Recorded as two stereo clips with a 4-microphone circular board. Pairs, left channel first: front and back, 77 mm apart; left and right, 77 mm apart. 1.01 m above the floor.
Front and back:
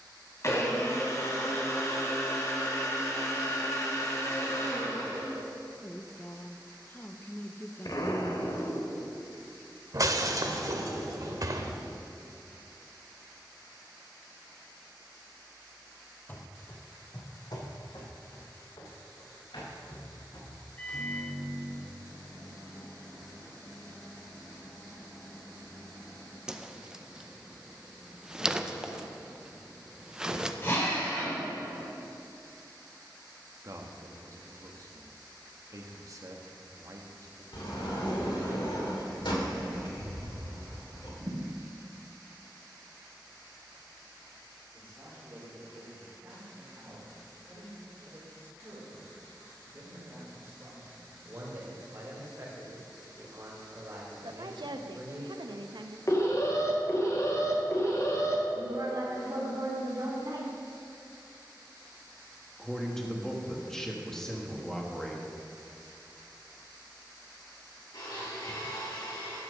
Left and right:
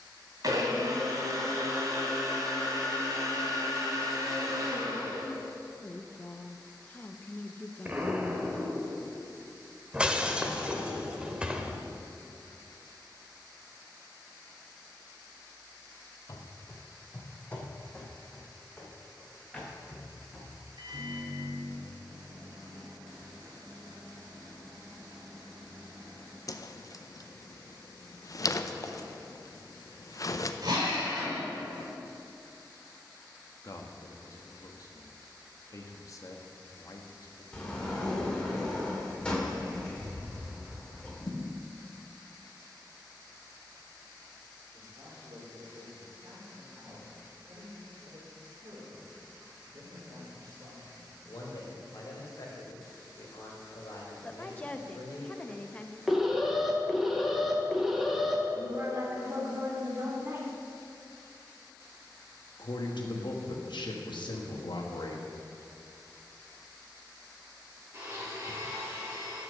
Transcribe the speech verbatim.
So, Farah, how can I give that meaning? God gave us the bookstore. Faithful said, right into the Infatuated over the fraction of an hour, Clemens considered terribly. Then her family stopped. One day, quite unexpectedly, the aunt arrived. Surprise Thursday. Have a nice time. You were about to tell Clemens in your night. According to the booklet, the ship was simple to operate.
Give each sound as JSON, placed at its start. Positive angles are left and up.
{"t": 0.4, "sound": "a blender", "azimuth_deg": -50, "distance_m": 2.5}
{"t": 5.8, "sound": "a woman speaking", "azimuth_deg": 40, "distance_m": 0.6}
{"t": 7.8, "sound": "an explosion", "azimuth_deg": -25, "distance_m": 1.2}
{"t": 9.9, "sound": "breaking glass", "azimuth_deg": -165, "distance_m": 1.0}
{"t": 16.3, "sound": "running footsteps", "azimuth_deg": 60, "distance_m": 1.5}
{"t": 20.8, "sound": "a microwave", "azimuth_deg": -70, "distance_m": 2.5}
{"t": 26.5, "sound": "a whoosh", "azimuth_deg": 100, "distance_m": 0.6}
{"t": 30.6, "sound": "a drill", "azimuth_deg": -60, "distance_m": 3.5}
{"t": 33.6, "sound": "a man speaking", "azimuth_deg": 135, "distance_m": 1.2}
{"t": 37.5, "sound": "a sliding door", "azimuth_deg": 10, "distance_m": 2.5}
{"t": 41.2, "sound": "a thud", "azimuth_deg": 130, "distance_m": 2.0}
{"t": 44.7, "sound": "a man speaking", "azimuth_deg": -120, "distance_m": 4.0}
{"t": 51.2, "sound": "a man speaking", "azimuth_deg": 125, "distance_m": 3.0}
{"t": 54.2, "sound": "a woman speaking", "azimuth_deg": 165, "distance_m": 0.8}
{"t": 56.1, "sound": "an alarm", "azimuth_deg": -5, "distance_m": 1.4}
{"t": 58.5, "sound": "a woman speaking", "azimuth_deg": -145, "distance_m": 2.5}
{"t": 62.6, "sound": "a man speaking", "azimuth_deg": 85, "distance_m": 1.4}
{"t": 67.9, "sound": "a blender", "azimuth_deg": -30, "distance_m": 3.5}